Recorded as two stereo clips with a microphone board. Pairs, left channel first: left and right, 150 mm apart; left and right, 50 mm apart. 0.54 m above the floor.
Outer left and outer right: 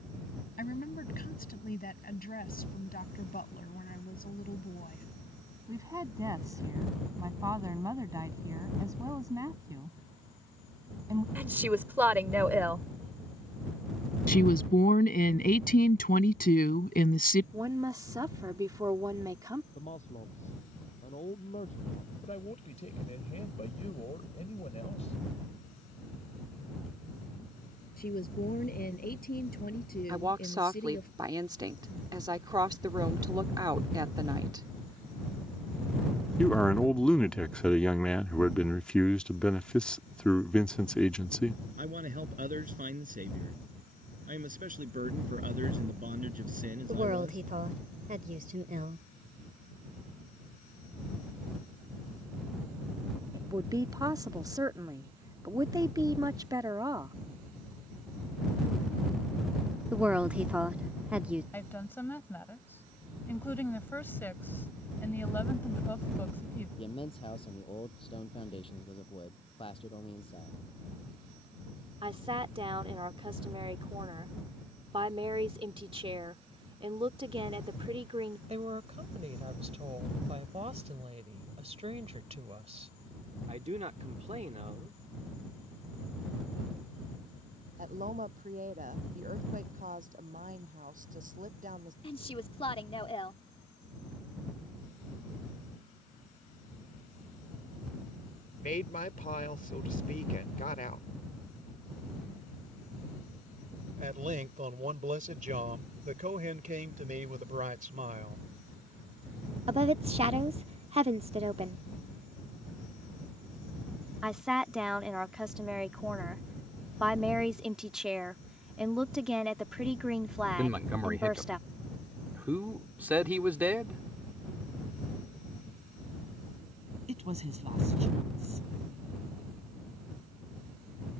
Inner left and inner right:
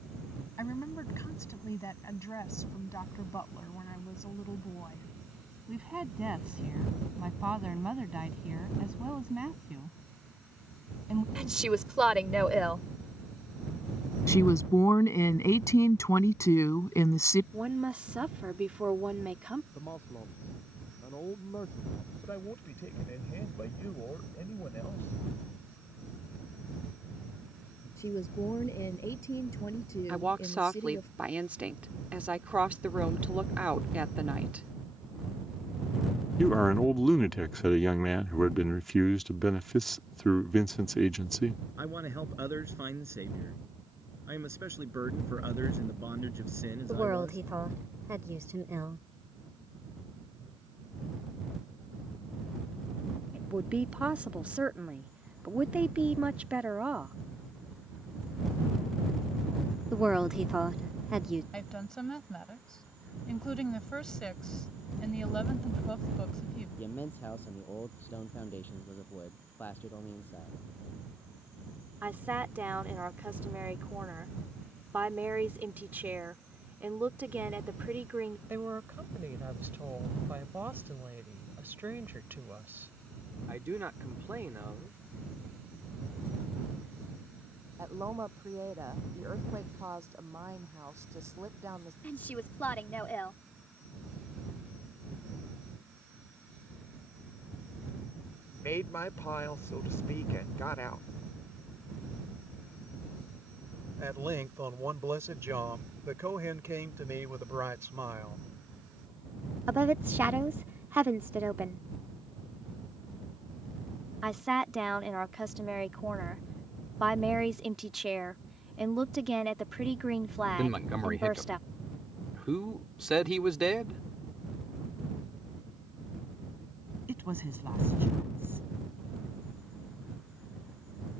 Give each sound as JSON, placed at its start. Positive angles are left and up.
{"t": 0.6, "sound": "a woman speaking", "side_deg": 75}
{"t": 5.7, "sound": "a woman speaking", "side_deg": -20}
{"t": 11.3, "sound": "a woman speaking", "side_deg": -10}
{"t": 14.3, "sound": "a woman speaking", "side_deg": 75}
{"t": 17.5, "sound": "a woman speaking", "side_deg": -25}
{"t": 19.8, "sound": "a man speaking", "side_deg": 50}
{"t": 22.2, "sound": "a man speaking", "side_deg": 50}
{"t": 28.0, "sound": "a woman speaking", "side_deg": 75}
{"t": 30.1, "sound": "a woman speaking", "side_deg": -25}
{"t": 36.4, "sound": "a man speaking", "side_deg": 5}
{"t": 41.8, "sound": "a man speaking", "side_deg": -65}
{"t": 46.9, "sound": "a woman speaking", "side_deg": -60}
{"t": 53.3, "sound": "a woman speaking", "side_deg": -25}
{"t": 59.9, "sound": "a woman speaking", "side_deg": -10}
{"t": 61.5, "sound": "a woman speaking", "side_deg": 15}
{"t": 66.8, "sound": "a man speaking", "side_deg": 35}
{"t": 72.0, "sound": "a woman speaking", "side_deg": -35}
{"t": 78.5, "sound": "a woman speaking", "side_deg": -45}
{"t": 83.5, "sound": "a man speaking", "side_deg": -45}
{"t": 87.8, "sound": "a woman speaking", "side_deg": -60}
{"t": 92.0, "sound": "a woman speaking", "side_deg": 35}
{"t": 98.6, "sound": "a woman speaking", "side_deg": 60}
{"t": 104.0, "sound": "a man speaking", "side_deg": -60}
{"t": 109.7, "sound": "a woman speaking", "side_deg": -40}
{"t": 114.2, "sound": "a woman speaking", "side_deg": -5}
{"t": 120.6, "sound": "a man speaking", "side_deg": -10}
{"t": 127.1, "sound": "a woman speaking", "side_deg": -45}